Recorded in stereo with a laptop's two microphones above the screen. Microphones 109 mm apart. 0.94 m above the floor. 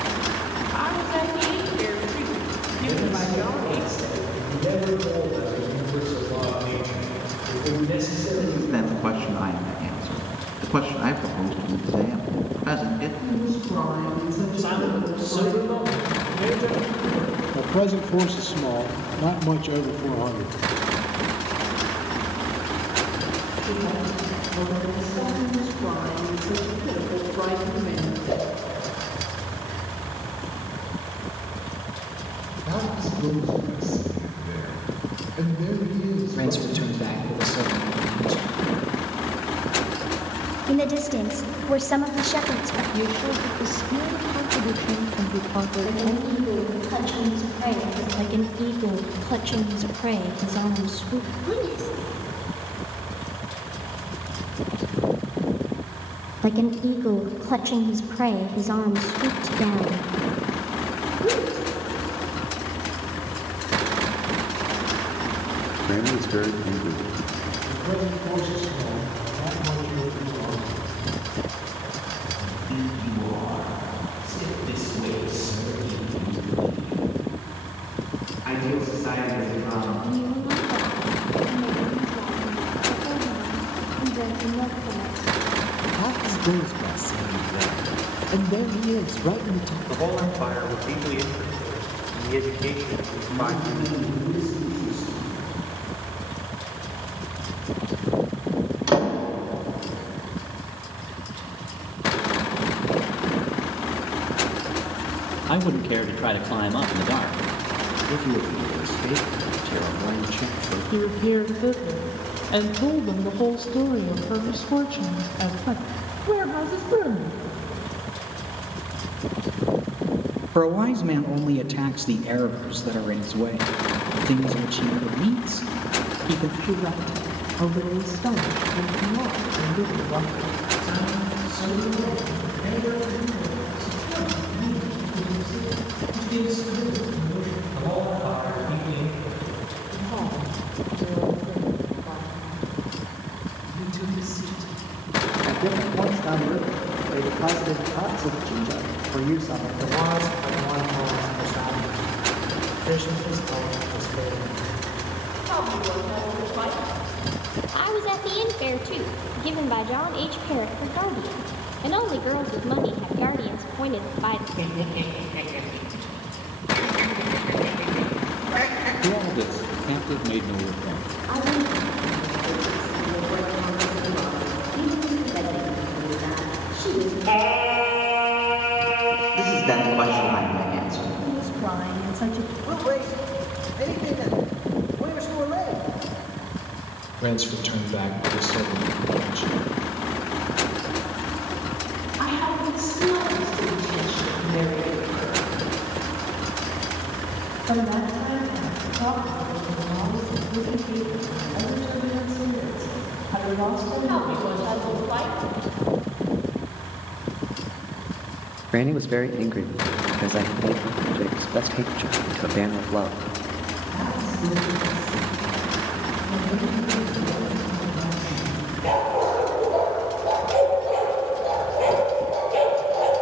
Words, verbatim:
How does that age there given by your age? He never told us the universal law of nature. It would necessarily... Isn't that the question I am to answer? The question I propose to you today, hasn't it? He was crying in such a Simon, sober moment. Mary Jo? Our present force is small, not much over four hundred. Simon was crying in such a pitiful, frightened manner. That suppose you have seen him there. And there he is. Ransford turned back with a sudden apprehension. In the distance were some of the shepherds. He assured that the spirit of contradiction can be conquered. Like an eagle clutching his prey. Like an eagle clutching his prey, his arms swoop. Goodness! Like an eagle clutching his prey, his arms swooped down. Granny is very angry. The present force is small, not much over our. I think you are. Step this way, sir, if you please. Ideal society is a drama. You will not laugh. A man is walking, hold their hands, and drinking milk from it. Half suppose you have seen him there. And there he is, right in the top. The whole empire was deeply interested in the education of these five youths. I wouldn't care to try to climb up in the dark. If you appear to escape, tear a blank check for... He repaired thither, and told them the whole story of her misfortunes at length. Where has his burden? For a wise man only attacks the errors that are in his way, things which he never meets. He can... She left him, a little astonished and not a little ruffled. Simon, so alone, Mary Jo Junior supported the unity in the city, which gives stability to the motion. The whole empire is deeply interested. The father, their old friend, got him. He took his seat. At different points down the river, they deposited pots of chicha for use on their... There was but one cause for sadness. Patricius's health was failing. How do you work that old pipe? I was at the inn fair too, given by John H. Parrott for guardian, and only girls with money have guardians appointed by the... To all this, the captive made no reply. I wouldn't mind those bitches sending a great congress of robbers, even Mister Redmayne accompanied that. She was... This is that question I'm going to answer. He was crying in such a... We'll race. Anything that William Score late. Ransford turned back with a sudden apprehension. I haven't the slightest intention of marrying her. From that time on, Throckmorton was the lawless and good behavior, and the other turbulent spirits, having lost their... How do you want that old pipe? Granny was very angry with me because I had made Uncle Jake's best handkerchief into a banner of love. That suppose you have seen him there, and there he is right on the top of that tree.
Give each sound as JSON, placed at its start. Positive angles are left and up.
{"t": 0.7, "sound": "a woman speaking", "side_deg": 5, "distance_m": 1.1}
{"t": 2.8, "sound": "a man speaking", "side_deg": -65, "distance_m": 4.0}
{"t": 8.4, "sound": "a man speaking", "side_deg": -20, "distance_m": 1.3}
{"t": 13.2, "sound": "a woman speaking", "side_deg": -30, "distance_m": 6.0}
{"t": 14.6, "sound": "a man speaking", "side_deg": -60, "distance_m": 3.0}
{"t": 17.5, "sound": "a man speaking", "side_deg": 70, "distance_m": 0.7}
{"t": 23.6, "sound": "a woman speaking", "side_deg": -65, "distance_m": 3.5}
{"t": 25.4, "sound": "a woman speaking", "side_deg": -80, "distance_m": 2.5}
{"t": 28.3, "sound": "a whoosh", "side_deg": 30, "distance_m": 2.5}
{"t": 32.7, "sound": "a man speaking", "side_deg": -65, "distance_m": 1.8}
{"t": 36.4, "sound": "a man speaking", "side_deg": 35, "distance_m": 1.3}
{"t": 40.7, "sound": "a woman speaking", "side_deg": 0, "distance_m": 0.6}
{"t": 42.9, "sound": "a woman speaking", "side_deg": -40, "distance_m": 0.6}
{"t": 45.8, "sound": "a woman speaking", "side_deg": -45, "distance_m": 2.5}
{"t": 48.2, "sound": "a woman speaking", "side_deg": -65, "distance_m": 0.9}
{"t": 51.4, "sound": "a woman speaking", "side_deg": 0, "distance_m": 1.0}
{"t": 56.4, "sound": "a woman speaking", "side_deg": -25, "distance_m": 0.6}
{"t": 61.1, "sound": "a woman speaking", "side_deg": 20, "distance_m": 0.9}
{"t": 65.9, "sound": "a man speaking", "side_deg": 30, "distance_m": 0.6}
{"t": 67.6, "sound": "a man speaking", "side_deg": -85, "distance_m": 3.5}
{"t": 72.4, "sound": "a man speaking", "side_deg": -75, "distance_m": 4.5}
{"t": 78.5, "sound": "a man speaking", "side_deg": -20, "distance_m": 6.5}
{"t": 80.0, "sound": "a woman speaking", "side_deg": 30, "distance_m": 1.3}
{"t": 86.0, "sound": "a man speaking", "side_deg": 55, "distance_m": 0.6}
{"t": 89.9, "sound": "a man speaking", "side_deg": 0, "distance_m": 1.4}
{"t": 93.3, "sound": "a man speaking", "side_deg": -55, "distance_m": 6.5}
{"t": 98.9, "sound": "a door slam", "side_deg": -40, "distance_m": 1.0}
{"t": 105.5, "sound": "a man speaking", "side_deg": 55, "distance_m": 0.7}
{"t": 108.1, "sound": "a man speaking", "side_deg": -60, "distance_m": 1.0}
{"t": 110.9, "sound": "a woman speaking", "side_deg": 50, "distance_m": 0.6}
{"t": 115.7, "sound": "a woman speaking", "side_deg": -55, "distance_m": 0.6}
{"t": 120.5, "sound": "a man speaking", "side_deg": -60, "distance_m": 0.8}
{"t": 126.6, "sound": "a woman speaking", "side_deg": -25, "distance_m": 0.7}
{"t": 130.8, "sound": "a man speaking", "side_deg": -5, "distance_m": 6.0}
{"t": 137.8, "sound": "a man speaking", "side_deg": -65, "distance_m": 4.5}
{"t": 139.9, "sound": "a woman speaking", "side_deg": -35, "distance_m": 1.9}
{"t": 145.5, "sound": "a man speaking", "side_deg": -35, "distance_m": 1.1}
{"t": 149.8, "sound": "a man speaking", "side_deg": -65, "distance_m": 2.5}
{"t": 155.5, "sound": "a woman speaking", "side_deg": -80, "distance_m": 4.0}
{"t": 157.7, "sound": "a woman speaking", "side_deg": 55, "distance_m": 0.6}
{"t": 164.6, "sound": "laughter", "side_deg": -20, "distance_m": 1.6}
{"t": 169.0, "sound": "a man speaking", "side_deg": 70, "distance_m": 0.5}
{"t": 171.3, "sound": "a woman speaking", "side_deg": -80, "distance_m": 3.0}
{"t": 177.3, "sound": "singing", "side_deg": -75, "distance_m": 3.5}
{"t": 179.3, "sound": "a man speaking", "side_deg": -5, "distance_m": 2.5}
{"t": 181.2, "sound": "a woman speaking", "side_deg": -25, "distance_m": 1.3}
{"t": 182.6, "sound": "a man speaking", "side_deg": -30, "distance_m": 1.8}
{"t": 187.2, "sound": "a man speaking", "side_deg": 65, "distance_m": 1.2}
{"t": 192.2, "sound": "a woman speaking", "side_deg": -45, "distance_m": 6.5}
{"t": 197.7, "sound": "a woman speaking", "side_deg": -65, "distance_m": 4.5}
{"t": 204.1, "sound": "a woman speaking", "side_deg": -85, "distance_m": 4.0}
{"t": 208.7, "sound": "a man speaking", "side_deg": -15, "distance_m": 0.5}
{"t": 213.9, "sound": "a man speaking", "side_deg": -65, "distance_m": 6.0}
{"t": 218.8, "sound": "a dog barking", "side_deg": -60, "distance_m": 3.5}